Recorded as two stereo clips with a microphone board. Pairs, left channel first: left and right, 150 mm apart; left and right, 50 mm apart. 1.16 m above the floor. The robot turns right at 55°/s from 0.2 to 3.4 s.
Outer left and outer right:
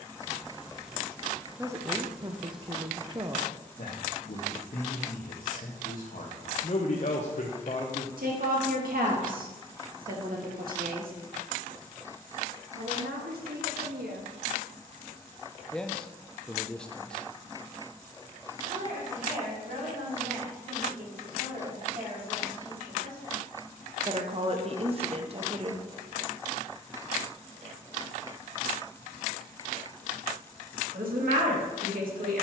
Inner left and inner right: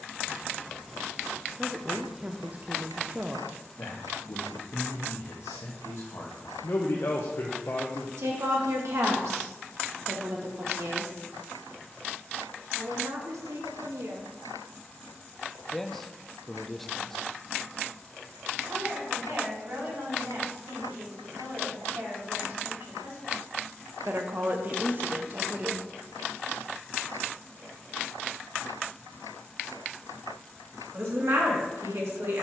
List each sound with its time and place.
1.6 s a woman speaking: 150° right, 0.5 m; by 3.5 s 50° right, 0.5 m
3.8 s a man speaking: 70° left (ahead or behind), 1.3 m
6.6 s a man speaking: 50° left (ahead or behind), 0.8 m
8.2 s a woman speaking: 75° right (ahead or behind), 1.8 m
12.7 s a woman speaking: 85° right, 1.5 m
15.7 s a man speaking: 5° left (ahead or behind), 0.5 m
18.6 s a woman speaking: 65° right (ahead or behind), 3 m
24.1 s a woman speaking: 40° right (ahead or behind), 1.0 m
30.9 s a woman speaking: 70° right (ahead or behind), 2 m